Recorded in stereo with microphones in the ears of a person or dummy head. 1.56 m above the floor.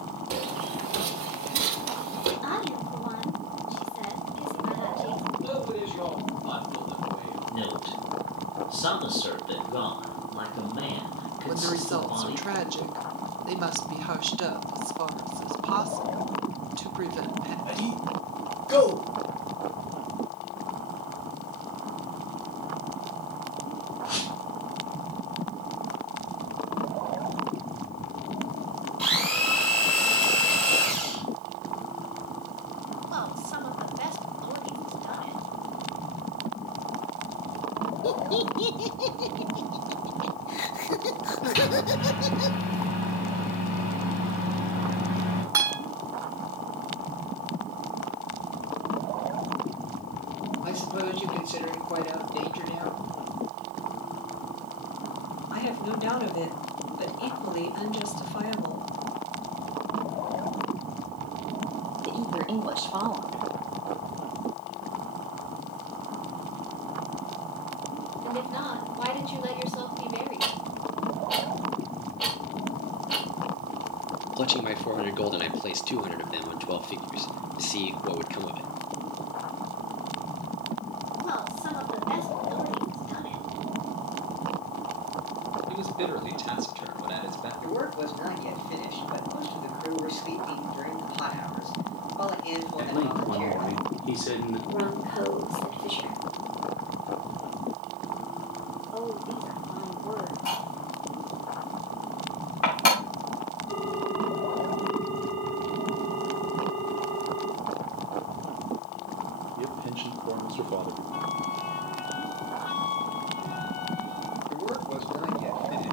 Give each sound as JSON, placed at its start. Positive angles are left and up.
{"t": 0.3, "sound": "footsteps", "side_deg": -45, "distance_m": 2.0}
{"t": 2.4, "sound": "a woman speaking", "side_deg": 40, "distance_m": 5.0}
{"t": 5.4, "sound": "a man speaking", "side_deg": 25, "distance_m": 6.0}
{"t": 7.5, "sound": "a man speaking", "side_deg": 65, "distance_m": 1.6}
{"t": 11.5, "sound": "a woman speaking", "side_deg": -80, "distance_m": 1.1}
{"t": 17.6, "sound": "a man speaking", "side_deg": 25, "distance_m": 7.0}
{"t": 24.0, "sound": "a whoosh", "side_deg": 85, "distance_m": 3.0}
{"t": 29.0, "sound": "a blender", "side_deg": 10, "distance_m": 4.5}
{"t": 33.1, "sound": "a woman speaking", "side_deg": -90, "distance_m": 1.5}
{"t": 38.0, "sound": "laughter", "side_deg": 70, "distance_m": 0.7}
{"t": 41.5, "sound": "a microwave", "side_deg": 55, "distance_m": 7.0}
{"t": 45.5, "sound": "a guitar", "side_deg": -20, "distance_m": 1.6}
{"t": 50.6, "sound": "a man speaking", "side_deg": 40, "distance_m": 3.5}
{"t": 55.5, "sound": "a woman speaking", "side_deg": 80, "distance_m": 2.0}
{"t": 62.0, "sound": "a woman speaking", "side_deg": -20, "distance_m": 0.5}
{"t": 68.2, "sound": "a woman speaking", "side_deg": 35, "distance_m": 4.0}
{"t": 70.4, "sound": "ticking", "side_deg": 5, "distance_m": 2.5}
{"t": 74.4, "sound": "a man speaking", "side_deg": 45, "distance_m": 0.5}
{"t": 81.2, "sound": "a woman speaking", "side_deg": 45, "distance_m": 3.5}
{"t": 85.7, "sound": "a man speaking", "side_deg": -30, "distance_m": 1.2}
{"t": 87.6, "sound": "a man speaking", "side_deg": 65, "distance_m": 5.5}
{"t": 92.8, "sound": "a man speaking", "side_deg": 65, "distance_m": 1.0}
{"t": 94.7, "sound": "a woman speaking", "side_deg": 80, "distance_m": 4.5}
{"t": 98.9, "sound": "a woman speaking", "side_deg": 10, "distance_m": 0.6}
{"t": 100.5, "sound": "cutlery clinking", "side_deg": 45, "distance_m": 3.0}
{"t": 103.7, "sound": "a ringtone", "side_deg": 30, "distance_m": 5.0}
{"t": 109.6, "sound": "a man speaking", "side_deg": -60, "distance_m": 0.6}
{"t": 111.1, "sound": "a flute", "side_deg": 40, "distance_m": 0.9}
{"t": 114.5, "sound": "a man speaking", "side_deg": 30, "distance_m": 6.5}